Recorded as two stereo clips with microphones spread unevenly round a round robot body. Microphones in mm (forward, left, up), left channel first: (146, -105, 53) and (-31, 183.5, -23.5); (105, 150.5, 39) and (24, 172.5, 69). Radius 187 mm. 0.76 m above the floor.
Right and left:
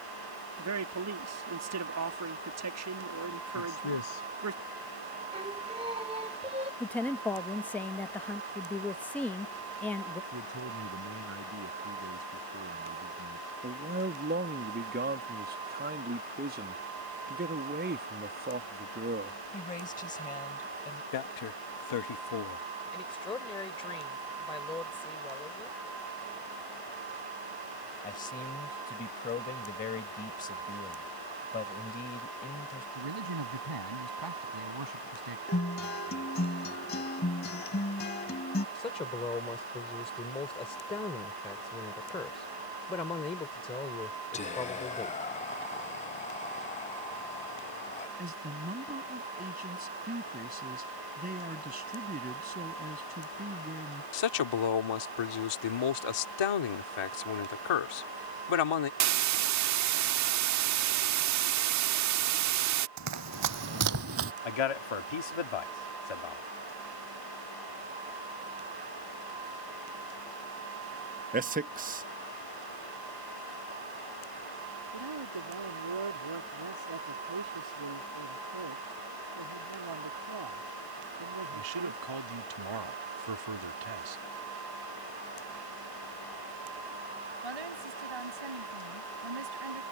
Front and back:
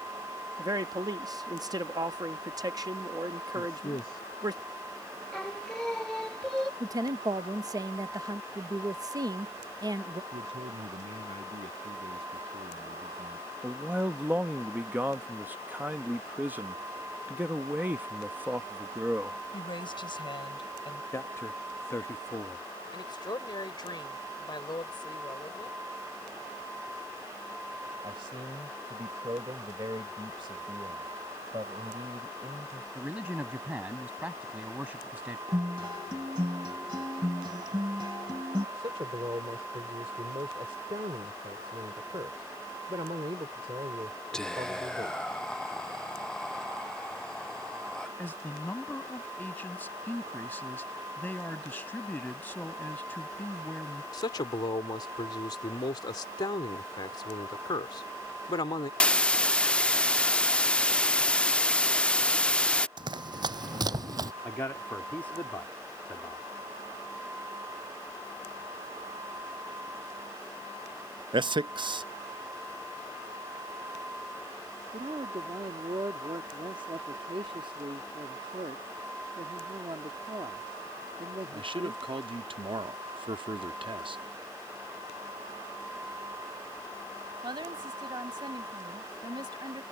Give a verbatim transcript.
the very police, instead of offering protection or encouragement. Yes, yes. Lieutenant Baldwin saying that the hunt would be worth seeing, and he told me the main idea three days before, and I did not. A wild longing to be gone from this kindly prison, to get away from the thought of the girl. He raised his hand and... Chapter thirty-four. An Extraordinary Dream by Lord C. Wellerwood. I seemed to be probing the very deeps of being, but indeed, in the religion of Japan is practically a worship of the state. Such a blow must produce the most astounding effects when it occurs, but I'm unable to tell you the probable date. As the number of agents increases, they are distributed so as to be where... Such a blow must produce the most astounding effects when it occurs, but I'm unable... I got it for a piece of advice, said Bob. Essex. You know, the divine Lord worked less efficaciously for the church when he hung on the cross. I should have called you tomorrow for further tests. Mother insisted on sending for me, and Mister Ender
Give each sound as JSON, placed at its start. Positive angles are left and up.
{"t": 0.6, "sound": "a man speaking", "azimuth_deg": 110}
{"t": 3.5, "sound": "a man speaking", "azimuth_deg": -75}
{"t": 5.3, "sound": "singing", "azimuth_deg": 60}
{"t": 6.8, "sound": "a woman speaking", "azimuth_deg": -170}
{"t": 10.3, "sound": "a man speaking", "azimuth_deg": 180}
{"t": 13.6, "sound": "a man speaking", "azimuth_deg": 80}
{"t": 19.5, "sound": "a woman speaking", "azimuth_deg": 10}
{"t": 21.1, "sound": "a man speaking", "azimuth_deg": -40}
{"t": 22.9, "sound": "a woman speaking", "azimuth_deg": 20}
{"t": 28.0, "sound": "a man speaking", "azimuth_deg": -130}
{"t": 33.0, "sound": "a man speaking", "azimuth_deg": 95}
{"t": 35.5, "sound": "a guitar", "azimuth_deg": -125}
{"t": 38.8, "sound": "a man speaking", "azimuth_deg": -140}
{"t": 44.3, "sound": "whispering", "azimuth_deg": 20}
{"t": 48.2, "sound": "a man speaking", "azimuth_deg": 55}
{"t": 54.1, "sound": "a man speaking", "azimuth_deg": -55}
{"t": 59.0, "sound": "a hiss", "azimuth_deg": 75}
{"t": 63.0, "sound": "running footsteps", "azimuth_deg": 175}
{"t": 64.5, "sound": "a man speaking", "azimuth_deg": -80}
{"t": 71.3, "sound": "a man speaking", "azimuth_deg": 140}
{"t": 74.9, "sound": "a man speaking", "azimuth_deg": 130}
{"t": 81.5, "sound": "a man speaking", "azimuth_deg": 135}
{"t": 87.4, "sound": "a woman speaking", "azimuth_deg": 135}